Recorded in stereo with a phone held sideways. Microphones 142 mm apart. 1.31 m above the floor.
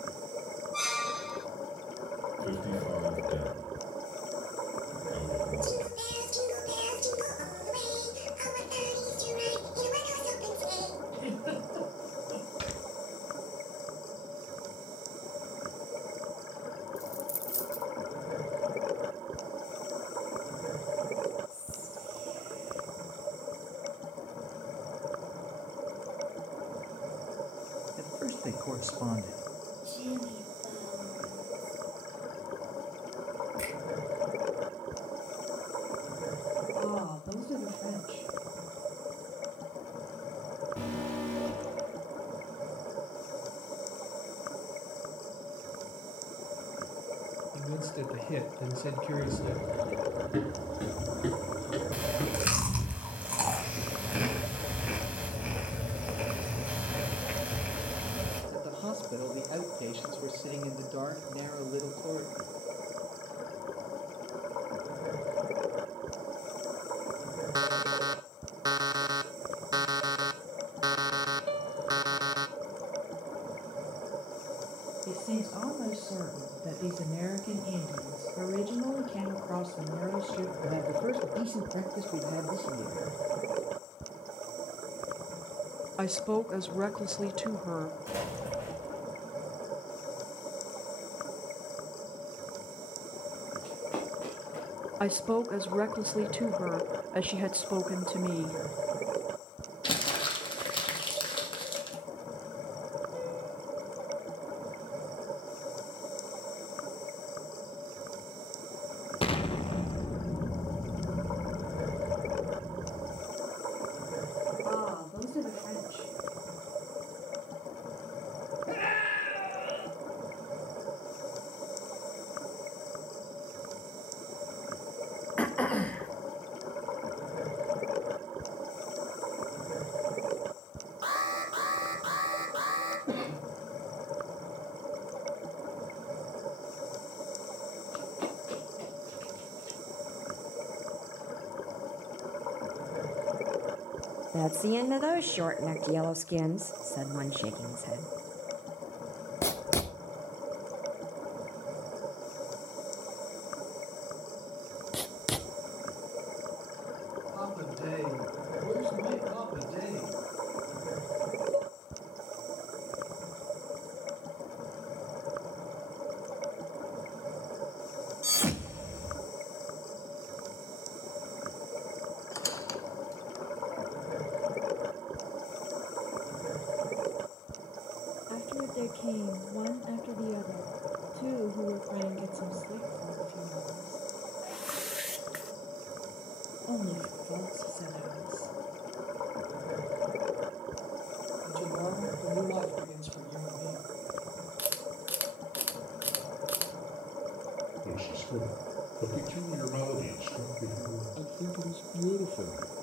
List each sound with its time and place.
0.7 s a squeak: centre (ahead or behind), 0.9 m
2.4 s a man speaking: 25° left (ahead or behind), 6.5 m
5.6 s singing: 70° right (ahead or behind), 2 m
11.1 s a giggle: 20° right (ahead or behind), 8.5 m
12.6 s snoring: 40° right (ahead or behind), 2.5 m
17.0 s a dropped coin: 20° left (ahead or behind), 0.9 m
21.5 s whispering: 10° right (ahead or behind), 6.5 m
28.0 s a man speaking: 20° right (ahead or behind), 1.5 m
29.8 s a woman speaking: 55° right (ahead or behind), 3.5 m
33.6 s a finger snap: 20° right (ahead or behind), 9.5 m
36.8 s a woman speaking: 45° left (ahead or behind), 3 m
40.8 s an alarm: 10° left (ahead or behind), 5.5 m
47.5 s a man speaking: 70° left (ahead or behind), 1.4 m
49.2 s running footsteps: 35° right (ahead or behind), 5.5 m; by 52.9 s 15° left (ahead or behind), 7 m
51.9 s chewing: 10° right (ahead or behind), 2 m
58.5 s a man speaking: 40° right (ahead or behind), 1.3 m
67.5 s an alarm clock: 25° right (ahead or behind), 0.5 m
71.5 s a piano: 40° right (ahead or behind), 0.5 m
75.1 s a woman speaking: centre (ahead or behind), 1.4 m
80.6 s a man speaking: 40° right (ahead or behind), 0.9 m
86.0 s a woman speaking: 5° right (ahead or behind), 0.6 m
88.1 s an explosion: 20° right (ahead or behind), 4.5 m
93.6 s running footsteps: 5° left (ahead or behind), 4.5 m; by 94.7 s 15° left (ahead or behind), 5.5 m
95.0 s a woman speaking: 10° right (ahead or behind), 0.6 m
99.8 s crumpling: 35° left (ahead or behind), 2.5 m
103.1 s a piano: 5° left (ahead or behind), 4.5 m
109.2 s an explosion: 40° left (ahead or behind), 0.9 m
114.7 s a woman speaking: 20° left (ahead or behind), 2.5 m
118.7 s a scream: 70° left (ahead or behind), 2.5 m
125.4 s throat clearing: 10° left (ahead or behind), 1.2 m
131.0 s an alarm: 40° right (ahead or behind), 3 m
133.1 s a cough: 25° right (ahead or behind), 0.8 m
137.9 s running footsteps: 5° right (ahead or behind), 7.5 m; by 139.8 s 25° right (ahead or behind), 8 m
144.3 s a woman speaking: 15° right (ahead or behind), 0.6 m
149.4 s writing: 20° left (ahead or behind), 0.9 m
154.9 s writing: centre (ahead or behind), 0.5 m
157.3 s a man speaking: 10° right (ahead or behind), 8 m
161.5 s dishes clattering: 45° right (ahead or behind), 0.5 m
168.2 s a thud: 15° right (ahead or behind), 0.8 m
172.3 s a squeak: 20° left (ahead or behind), 0.6 m
178.3 s a woman speaking: 50° left (ahead or behind), 0.5 m
181.9 s a woman speaking: 45° right (ahead or behind), 1.8 m
184.4 s a whoosh: centre (ahead or behind), 1.0 m
186.7 s a woman speaking: 65° left (ahead or behind), 1.4 m
191.4 s a woman speaking: 50° left (ahead or behind), 2.5 m
194.6 s a camera shutter: 15° right (ahead or behind), 0.8 m
197.8 s a man speaking: 70° left (ahead or behind), 2.5 m
201.2 s a man speaking: 50° left (ahead or behind), 0.8 m